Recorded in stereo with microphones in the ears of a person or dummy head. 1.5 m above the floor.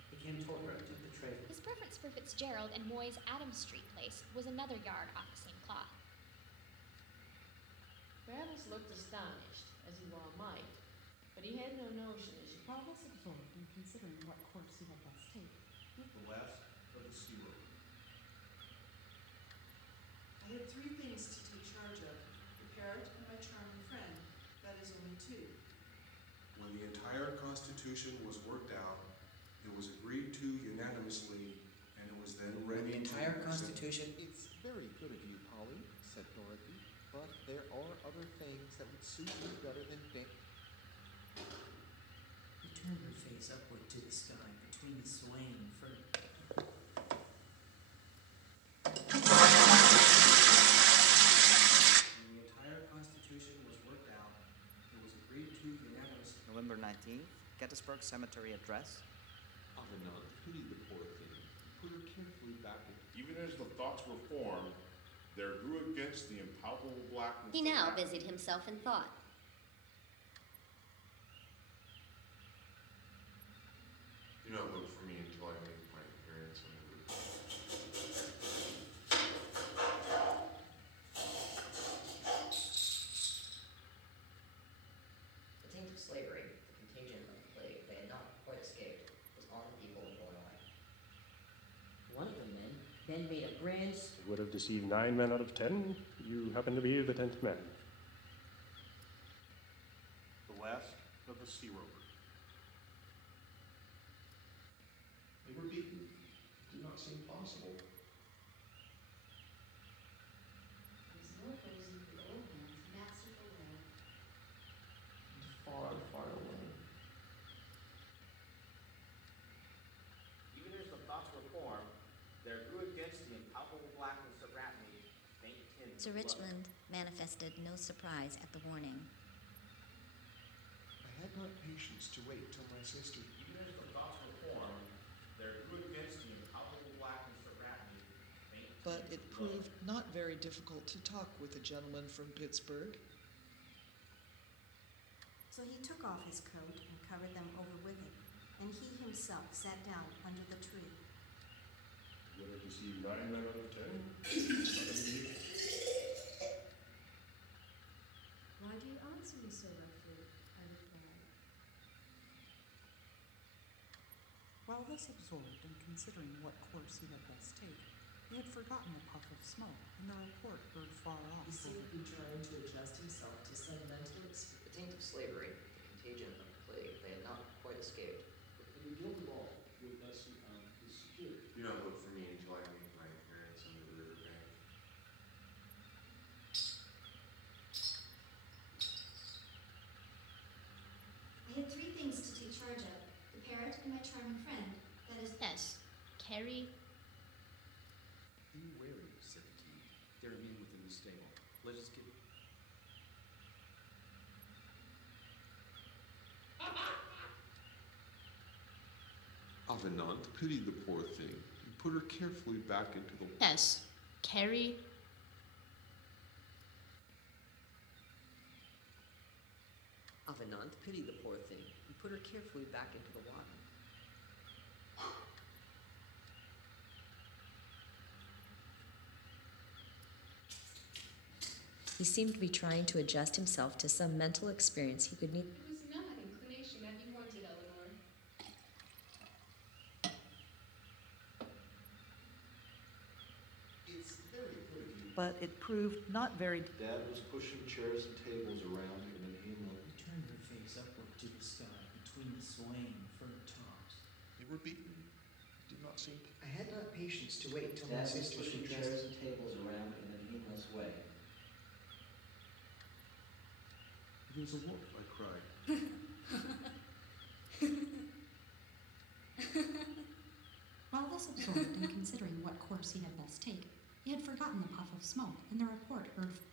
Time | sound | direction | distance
0.1 | a man speaking | 50° left (ahead or behind) | 4 m
1.5 | a woman speaking | 30° right (ahead or behind) | 0.9 m
8.3 | a woman speaking | 15° right (ahead or behind) | 2.0 m
12.7 | a woman speaking | 35° left (ahead or behind) | 1.2 m
16.1 | a man speaking | 65° left (ahead or behind) | 2 m
20.4 | a woman speaking | 80° left | 4.5 m
26.6 | a man speaking | 80° left | 2.5 m
32.7 | a man speaking | 55° left (ahead or behind) | 2.0 m
34.2 | a man speaking | 25° left (ahead or behind) | 0.9 m
39.3 | a gunshot | 15° left (ahead or behind) | 8.5 m
42.6 | a man speaking | 65° left (ahead or behind) | 2.5 m
46.1 | a toilet flushing | 70° right (ahead or behind) | 0.7 m
52.1 | a man speaking | 80° left | 4 m
56.5 | a man speaking | 45° right (ahead or behind) | 0.5 m
59.8 | a man speaking | 40° left (ahead or behind) | 1.4 m
63.1 | a man speaking | 10° left (ahead or behind) | 3 m
67.5 | a woman speaking | 45° right (ahead or behind) | 1.0 m
74.4 | a man speaking | 10° right (ahead or behind) | 5.5 m
77.1 | chopping | 65° left (ahead or behind) | 5.5 m
82.5 | a rattle | 20° left (ahead or behind) | 8.5 m
85.6 | a man speaking | 45° left (ahead or behind) | 5 m
92.1 | a man speaking | 55° left (ahead or behind) | 1.1 m
94.2 | a man speaking | 25° left (ahead or behind) | 0.6 m
100.5 | a man speaking | 5° right (ahead or behind) | 1.2 m
105.4 | a man speaking | 10° right (ahead or behind) | 8.5 m
111.1 | a woman speaking | 10° right (ahead or behind) | 6.5 m
115.3 | a woman speaking | 20° left (ahead or behind) | 3 m
120.5 | a man speaking | 15° left (ahead or behind) | 3 m
126.0 | a woman speaking | 75° left (ahead or behind) | 0.5 m
131.0 | a man speaking | 40° left (ahead or behind) | 1.5 m
133.4 | a man speaking | 75° left (ahead or behind) | 6 m
138.8 | a woman speaking | 35° right (ahead or behind) | 0.8 m
145.5 | a woman speaking | 75° left (ahead or behind) | 1.4 m
152.3 | a man speaking | 35° left (ahead or behind) | 2.5 m
154.2 | a splash | 15° left (ahead or behind) | 6.5 m
158.6 | a woman speaking | 85° left | 1.8 m
164.7 | a woman speaking | 60° left (ahead or behind) | 0.9 m
171.4 | a woman speaking | 75° left (ahead or behind) | 3 m
174.7 | a man speaking | 15° right (ahead or behind) | 3.5 m
178.7 | a man speaking | 5° right (ahead or behind) | 4.5 m
181.6 | a man speaking | 85° left | 2.5 m
186.5 | a clink | 5° left (ahead or behind) | 8 m
191.5 | a woman speaking | 20° right (ahead or behind) | 6 m
195.4 | a woman speaking | 5° left (ahead or behind) | 1.5 m
198.5 | a man speaking | 70° left (ahead or behind) | 1.2 m
206.6 | laughter | 10° left (ahead or behind) | 6.5 m
209.7 | a man speaking | 65° left (ahead or behind) | 1.0 m
213.4 | a woman speaking | 65° left (ahead or behind) | 0.8 m
220.3 | a man speaking | 75° left (ahead or behind) | 1.1 m
225.0 | breathing | 30° left (ahead or behind) | 5.5 m
230.5 | footsteps | 40° left (ahead or behind) | 6 m
232.0 | a woman speaking | 65° left (ahead or behind) | 0.6 m
235.5 | a woman speaking | centre (ahead or behind) | 7 m
238.4 | a clink | 55° right (ahead or behind) | 0.9 m
243.9 | a man speaking | 35° left (ahead or behind) | 6 m
245.2 | a woman speaking | 15° left (ahead or behind) | 0.6 m
246.8 | a man speaking | 15° right (ahead or behind) | 3.5 m
249.8 | a man speaking | 40° left (ahead or behind) | 1.6 m
254.4 | a man speaking | 60° right (ahead or behind) | 1.3 m
256.4 | a man speaking | 5° left (ahead or behind) | 4.5 m
257.9 | a man speaking | 15° left (ahead or behind) | 8.5 m
264.3 | a man speaking | 75° left (ahead or behind) | 0.9 m
265.7 | laughter | 50° left (ahead or behind) | 1.5 m
270.9 | a woman speaking | 50° right (ahead or behind) | 1.7 m